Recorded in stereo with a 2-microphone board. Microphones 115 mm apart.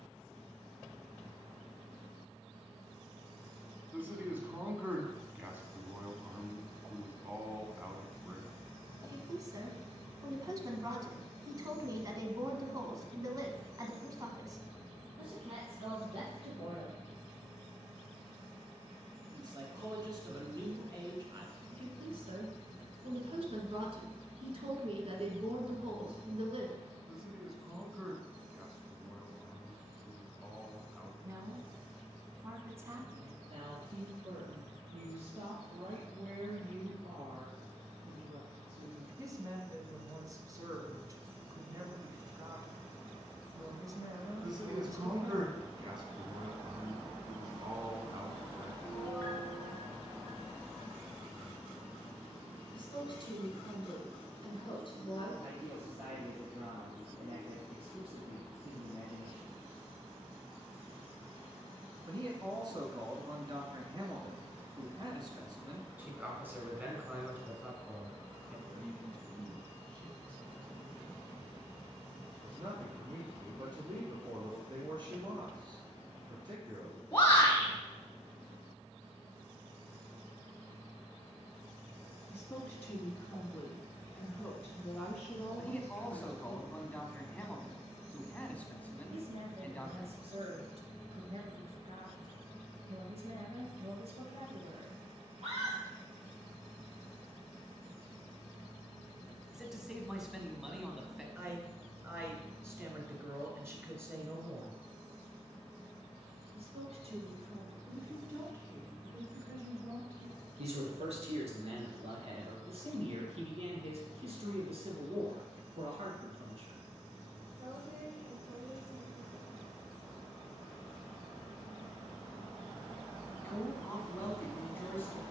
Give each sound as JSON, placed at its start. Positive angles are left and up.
{"t": 3.9, "sound": "a man speaking", "side_deg": -15, "distance_m": 1.3}
{"t": 9.0, "sound": "a woman speaking", "side_deg": -35, "distance_m": 1.3}
{"t": 15.2, "sound": "a woman speaking", "side_deg": -55, "distance_m": 2.0}
{"t": 19.3, "sound": "a man speaking", "side_deg": -35, "distance_m": 2.5}
{"t": 21.7, "sound": "a woman speaking", "side_deg": -55, "distance_m": 1.9}
{"t": 27.1, "sound": "a man speaking", "side_deg": -5, "distance_m": 1.7}
{"t": 31.2, "sound": "a woman speaking", "side_deg": -25, "distance_m": 1.4}
{"t": 33.5, "sound": "a woman speaking", "side_deg": -60, "distance_m": 3.5}
{"t": 39.2, "sound": "a woman speaking", "side_deg": -30, "distance_m": 1.5}
{"t": 44.4, "sound": "a man speaking", "side_deg": -40, "distance_m": 2.0}
{"t": 48.8, "sound": "a piano", "side_deg": 15, "distance_m": 1.4}
{"t": 52.7, "sound": "a woman speaking", "side_deg": 45, "distance_m": 2.0}
{"t": 55.4, "sound": "a man speaking", "side_deg": -50, "distance_m": 3.0}
{"t": 62.1, "sound": "a man speaking", "side_deg": -40, "distance_m": 1.7}
{"t": 66.0, "sound": "a man speaking", "side_deg": -15, "distance_m": 2.0}
{"t": 68.7, "sound": "a man speaking", "side_deg": 10, "distance_m": 1.2}
{"t": 72.4, "sound": "a man speaking", "side_deg": -40, "distance_m": 2.0}
{"t": 77.1, "sound": "a shout", "side_deg": 20, "distance_m": 1.7}
{"t": 82.3, "sound": "a woman speaking", "side_deg": 15, "distance_m": 1.7}
{"t": 85.6, "sound": "a man speaking", "side_deg": 15, "distance_m": 1.0}
{"t": 89.1, "sound": "a woman speaking", "side_deg": -65, "distance_m": 2.0}
{"t": 95.4, "sound": "a scream", "side_deg": -65, "distance_m": 3.5}
{"t": 99.5, "sound": "a man speaking", "side_deg": -5, "distance_m": 1.0}
{"t": 101.3, "sound": "a man speaking", "side_deg": -20, "distance_m": 2.0}
{"t": 106.5, "sound": "a woman speaking", "side_deg": -60, "distance_m": 2.5}
{"t": 107.9, "sound": "a woman speaking", "side_deg": -25, "distance_m": 2.0}
{"t": 110.6, "sound": "a man speaking", "side_deg": -65, "distance_m": 3.0}
{"t": 112.7, "sound": "a man speaking", "side_deg": -60, "distance_m": 2.5}
{"t": 117.6, "sound": "a woman speaking", "side_deg": -65, "distance_m": 4.0}
{"t": 123.4, "sound": "a woman speaking", "side_deg": 20, "distance_m": 1.6}